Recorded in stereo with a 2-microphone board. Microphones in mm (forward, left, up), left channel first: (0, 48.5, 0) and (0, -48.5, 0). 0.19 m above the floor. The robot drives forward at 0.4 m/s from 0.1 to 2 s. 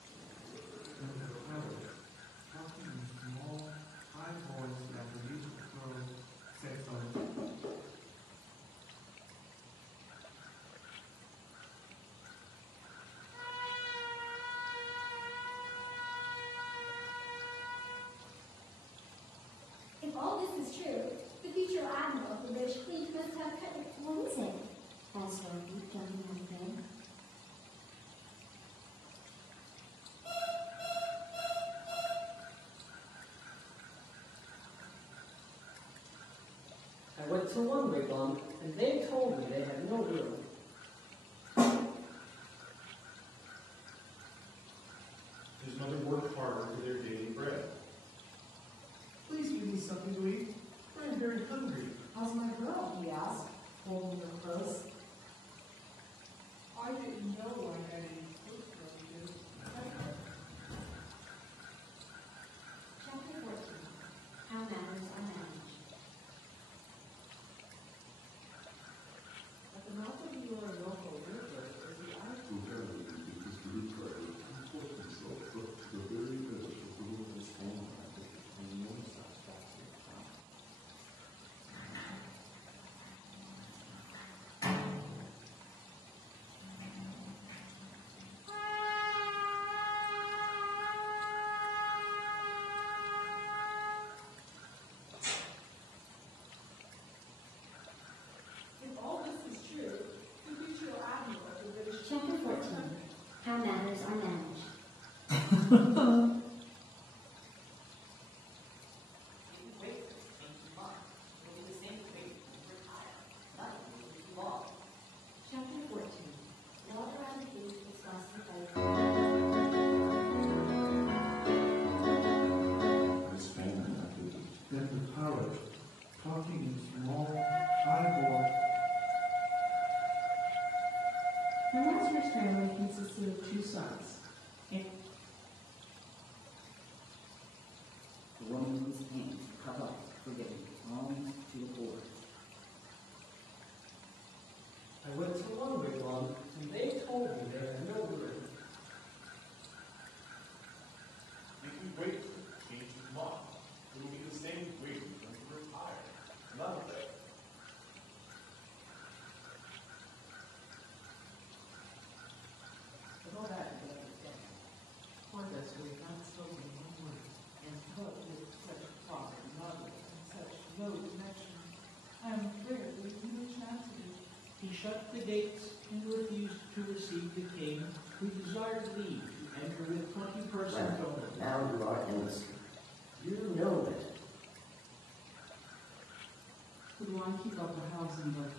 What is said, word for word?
If all this is true, the future admiral of the British fleet must have cut it. What is it? asked Dorothy, jumping out of bed. I went to one wigwam, and they told me they had no room. There's nothing work harder for their daily bread. Please give me something to eat. I'm very hungry. How's my girl? He asked, holding her close. I didn't know I had any food related. Chapter fourteen. How Matters Are Managed. At the mouth of the Orinoco River is the island. Chapter fourteen. How Matters Are Managed. Family consisted of two sons. The woman whose hands cut off for giving alms to the poor. I went to one wigwam, and they told me there had no room. You can wait for the change of mind. It will be the same waiting when you retire. None of it. All that is understandable. Poor Desiree had not spoken one word, and spoke with such father and mother and such low connection. I am afraid of losing the chance of it. He shut the gates and refused to receive the king, who desired leave to enter with twenty persons only. Now you are innocent. You know it. Who do I keep up the housing of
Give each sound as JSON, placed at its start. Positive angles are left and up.
{"t": 1.0, "sound": "a man speaking", "side_deg": -10, "distance_m": 1.2}
{"t": 7.1, "sound": "knocking", "side_deg": -35, "distance_m": 1.6}
{"t": 13.3, "sound": "a trumpet", "side_deg": -25, "distance_m": 0.8}
{"t": 20.0, "sound": "a woman speaking", "side_deg": -5, "distance_m": 1.8}
{"t": 24.0, "sound": "a woman speaking", "side_deg": -25, "distance_m": 1.1}
{"t": 30.2, "sound": "an alarm clock", "side_deg": -55, "distance_m": 1.4}
{"t": 37.2, "sound": "a man speaking", "side_deg": -25, "distance_m": 1.3}
{"t": 41.6, "sound": "a snare drum", "side_deg": -25, "distance_m": 1.0}
{"t": 45.6, "sound": "a man speaking", "side_deg": -50, "distance_m": 1.9}
{"t": 52.1, "sound": "a woman speaking", "side_deg": -30, "distance_m": 1.6}
{"t": 56.8, "sound": "a woman speaking", "side_deg": 10, "distance_m": 1.1}
{"t": 59.2, "sound": "a cupboard door", "side_deg": 50, "distance_m": 0.7}
{"t": 63.0, "sound": "a woman speaking", "side_deg": -25, "distance_m": 1.2}
{"t": 69.7, "sound": "a woman speaking", "side_deg": -35, "distance_m": 1.6}
{"t": 72.5, "sound": "a man speaking", "side_deg": -5, "distance_m": 1.2}
{"t": 77.3, "sound": "a man speaking", "side_deg": -30, "distance_m": 1.6}
{"t": 81.7, "sound": "a sliding door", "side_deg": 45, "distance_m": 0.8}
{"t": 88.5, "sound": "a trumpet", "side_deg": -60, "distance_m": 0.9}
{"t": 95.1, "sound": "tearing paper", "side_deg": -35, "distance_m": 1.4}
{"t": 98.8, "sound": "a woman speaking", "side_deg": -45, "distance_m": 1.7}
{"t": 102.0, "sound": "a woman speaking", "side_deg": -45, "distance_m": 1.8}
{"t": 105.3, "sound": "a giggle", "side_deg": 35, "distance_m": 0.5}
{"t": 109.5, "sound": "a man speaking", "side_deg": -20, "distance_m": 1.1}
{"t": 115.4, "sound": "a woman speaking", "side_deg": 10, "distance_m": 1.3}
{"t": 116.8, "sound": "a woman speaking", "side_deg": -20, "distance_m": 1.5}
{"t": 118.8, "sound": "a piano", "side_deg": 55, "distance_m": 0.7}
{"t": 123.2, "sound": "a man speaking", "side_deg": -15, "distance_m": 1.6}
{"t": 124.7, "sound": "a man speaking", "side_deg": -30, "distance_m": 1.9}
{"t": 127.3, "sound": "a flute", "side_deg": 10, "distance_m": 0.6}
{"t": 131.7, "sound": "a woman speaking", "side_deg": -30, "distance_m": 2.0}
{"t": 138.4, "sound": "a man speaking", "side_deg": 20, "distance_m": 1.5}
{"t": 145.0, "sound": "a man speaking", "side_deg": 30, "distance_m": 1.5}
{"t": 151.6, "sound": "a man speaking", "side_deg": -55, "distance_m": 1.8}
{"t": 156.9, "sound": "a cowbell", "side_deg": -20, "distance_m": 1.7}
{"t": 163.2, "sound": "a man speaking", "side_deg": -15, "distance_m": 1.7}
{"t": 165.3, "sound": "a woman speaking", "side_deg": -25, "distance_m": 1.3}
{"t": 167.9, "sound": "a woman speaking", "side_deg": -10, "distance_m": 1.0}
{"t": 174.6, "sound": "a man speaking", "side_deg": -15, "distance_m": 1.1}
{"t": 180.7, "sound": "a man speaking", "side_deg": 15, "distance_m": 1.2}
{"t": 187.0, "sound": "a woman speaking", "side_deg": 20, "distance_m": 1.8}